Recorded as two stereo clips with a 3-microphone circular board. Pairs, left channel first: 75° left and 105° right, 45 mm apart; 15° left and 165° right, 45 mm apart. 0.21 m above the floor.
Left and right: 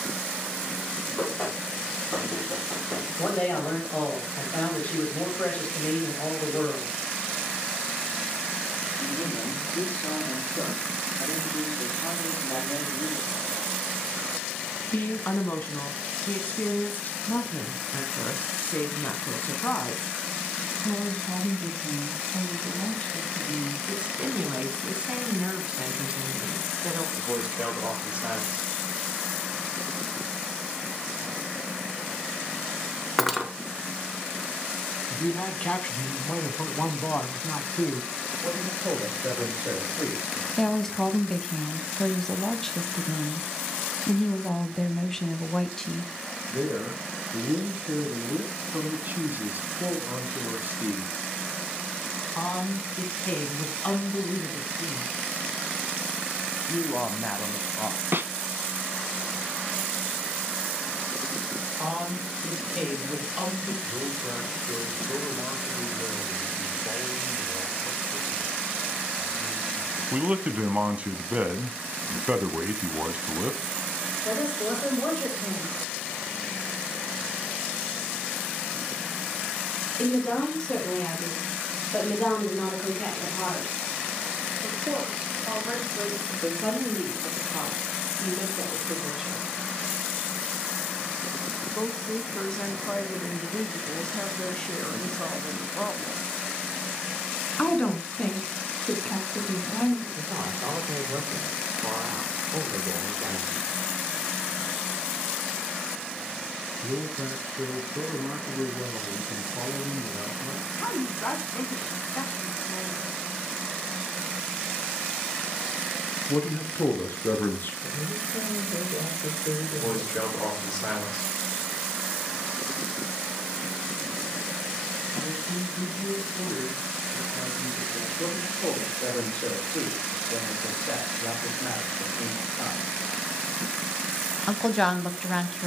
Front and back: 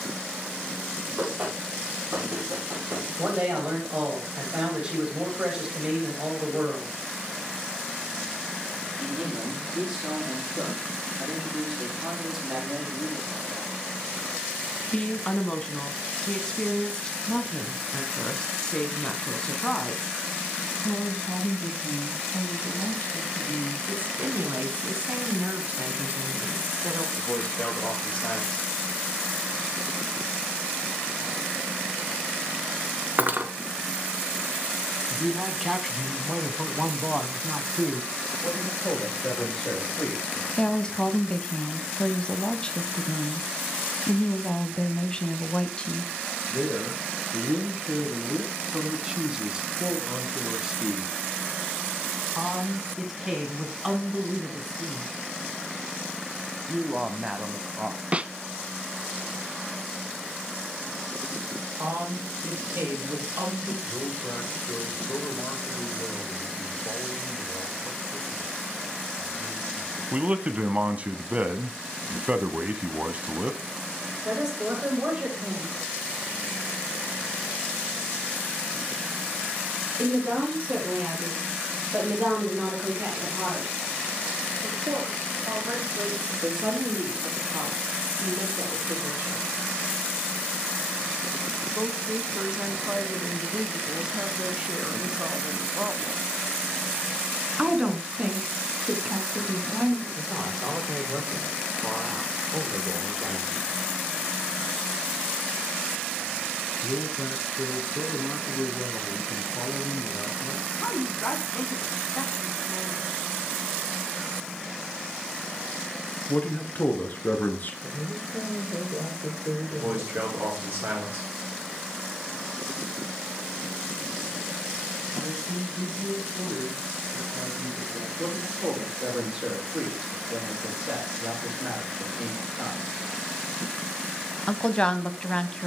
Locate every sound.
1.2 s knocking: 155° left, 10 m
3.2 s a man speaking: 130° left, 9 m
9.0 s a man speaking: 130° left, 7.5 m
14.9 s a woman speaking: 80° left, 1.5 m
20.8 s a woman speaking: 25° left, 5 m
23.9 s a woman speaking: 150° right, 2 m
27.2 s a man speaking: 45° right, 5 m
33.2 s cutlery clinking: 160° left, 1.3 m
35.1 s a man speaking: 110° left, 1.5 m
38.4 s a man speaking: 60° right, 6 m
40.6 s a woman speaking: 15° left, 1.0 m
46.5 s a man speaking: 100° right, 2.5 m
52.4 s a man speaking: 120° left, 1.6 m
56.7 s a man speaking: 140° left, 1.0 m
58.1 s a snare drum: 110° right, 0.5 m
61.8 s a man speaking: 175° left, 5.5 m
63.8 s a man speaking: 10° right, 6.5 m
70.1 s a man speaking: 135° right, 1.2 m
74.2 s a woman speaking: 140° left, 8.5 m
80.0 s a woman speaking: 150° left, 5.5 m
84.6 s a woman speaking: 175° left, 7 m
86.3 s a woman speaking: 170° left, 7.5 m
91.7 s a woman speaking: 135° left, 1.3 m
97.6 s a woman speaking: 130° left, 2 m
100.2 s a man speaking: 75° right, 4 m
106.8 s a man speaking: 40° right, 1.9 m
110.8 s a woman speaking: 60° left, 1.8 m
116.3 s a man speaking: 55° left, 2.5 m
117.8 s a woman speaking: 85° left, 4 m
119.7 s a man speaking: 150° left, 9.5 m
125.2 s a man speaking: 150° left, 10 m
128.2 s a man speaking: 135° left, 7.5 m
134.5 s a woman speaking: 10° left, 1.0 m